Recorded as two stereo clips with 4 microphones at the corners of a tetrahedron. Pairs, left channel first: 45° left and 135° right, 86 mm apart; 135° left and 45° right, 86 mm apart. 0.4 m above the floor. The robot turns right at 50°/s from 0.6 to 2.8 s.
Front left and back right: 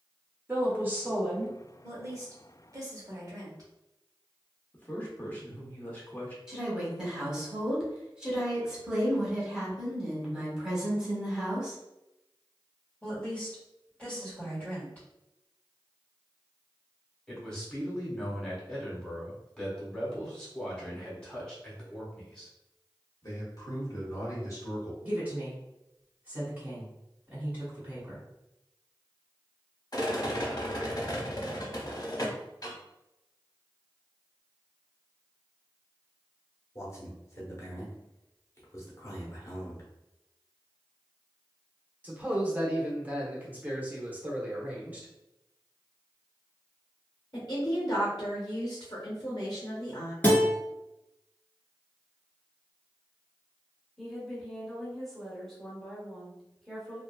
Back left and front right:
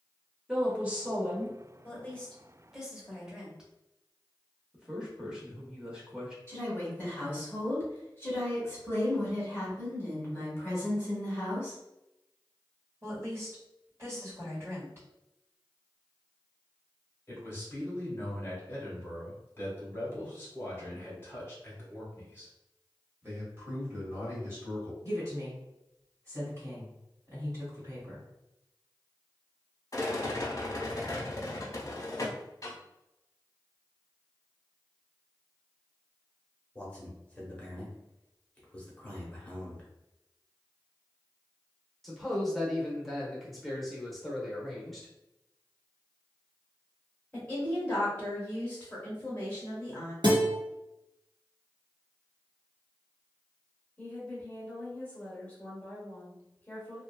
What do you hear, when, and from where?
0.5 s a woman speaking: 110° right, 0.9 m; by 1.6 s 60° right, 0.9 m
1.8 s a woman speaking: 175° right, 1.0 m; by 3.7 s 125° right, 1.0 m
4.7 s a man speaking: 15° left, 0.8 m
6.5 s a woman speaking: 150° left, 1.1 m
13.0 s a woman speaking: 20° right, 1.7 m
17.3 s a man speaking: 120° left, 1.2 m
23.2 s a man speaking: 10° left, 1.3 m
25.0 s a woman speaking: 70° right, 1.7 m
29.9 s a rattle: 90° left, 0.6 m
36.8 s a man speaking: 75° left, 1.0 m
42.0 s a man speaking: 145° right, 0.8 m
47.3 s a woman speaking: 65° left, 1.0 m
50.2 s a guitar: 25° right, 1.1 m
54.0 s a woman speaking: 130° left, 1.0 m